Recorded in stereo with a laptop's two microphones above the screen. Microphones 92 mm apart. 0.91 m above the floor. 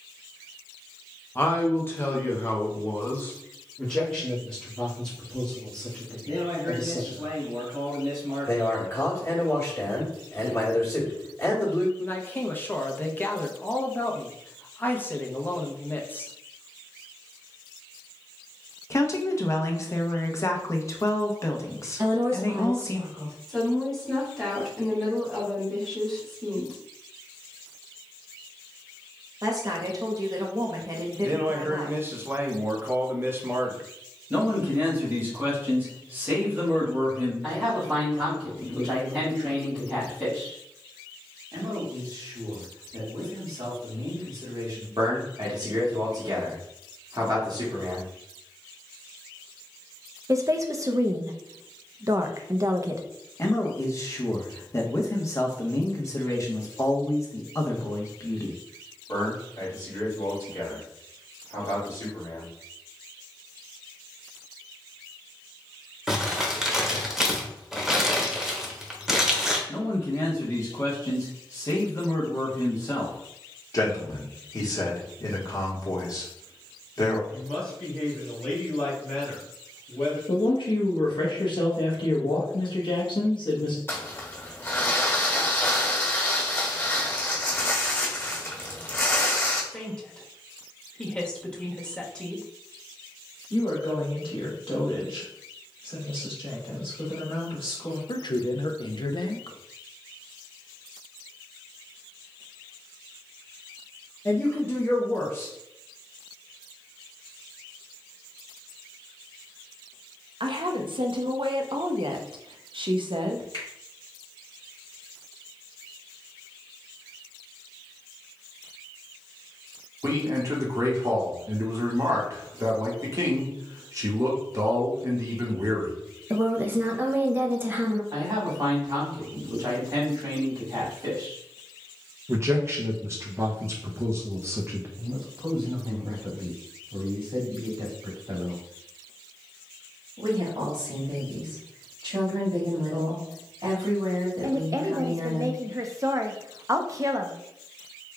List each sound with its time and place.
1.4 s a man speaking: 25° left (ahead or behind), 0.8 m
3.8 s a man speaking: 10° left (ahead or behind), 1.6 m
6.2 s a man speaking: 35° right (ahead or behind), 2.0 m
8.5 s a man speaking: 25° left (ahead or behind), 1.4 m
12.0 s a man speaking: 20° left (ahead or behind), 0.7 m
18.9 s a woman speaking: 35° left (ahead or behind), 0.7 m
22.0 s a woman speaking: 30° right (ahead or behind), 0.6 m
23.5 s a woman speaking: 5° left (ahead or behind), 1.2 m
29.4 s a woman speaking: 45° right (ahead or behind), 1.0 m
31.2 s a man speaking: 25° right (ahead or behind), 0.6 m
34.3 s a man speaking: 20° right (ahead or behind), 1.1 m
37.4 s a man speaking: 5° right (ahead or behind), 1.5 m
41.5 s a man speaking: 45° right (ahead or behind), 1.6 m
45.0 s a man speaking: 50° right (ahead or behind), 1.2 m
50.3 s a woman speaking: 40° right (ahead or behind), 0.5 m
53.4 s a man speaking: 35° left (ahead or behind), 0.9 m
59.1 s a man speaking: 45° left (ahead or behind), 1.8 m
66.1 s crumpling: 5° right (ahead or behind), 1.0 m
69.7 s a man speaking: 35° left (ahead or behind), 0.8 m
73.7 s a man speaking: 45° left (ahead or behind), 1.2 m
77.3 s a woman speaking: 10° left (ahead or behind), 2.0 m
80.3 s a man speaking: 65° left (ahead or behind), 1.0 m
83.9 s crumpling: 25° left (ahead or behind), 1.3 m
89.7 s a woman speaking: 10° left (ahead or behind), 1.1 m
93.5 s a woman speaking: 75° left (ahead or behind), 1.6 m
98.1 s a man speaking: 60° left (ahead or behind), 0.5 m
104.2 s a woman speaking: 25° left (ahead or behind), 0.6 m
110.4 s a woman speaking: 70° right (ahead or behind), 0.6 m
113.5 s a finger snap: 50° left (ahead or behind), 1.7 m
120.0 s a man speaking: 40° right (ahead or behind), 1.0 m
126.3 s a woman speaking: 25° right (ahead or behind), 0.6 m
128.1 s a man speaking: 45° right (ahead or behind), 1.8 m
132.3 s a man speaking: 30° right (ahead or behind), 0.6 m
135.0 s a man speaking: 75° right (ahead or behind), 1.9 m
140.2 s a woman speaking: 70° right (ahead or behind), 1.6 m
144.4 s a woman speaking: 40° right (ahead or behind), 0.6 m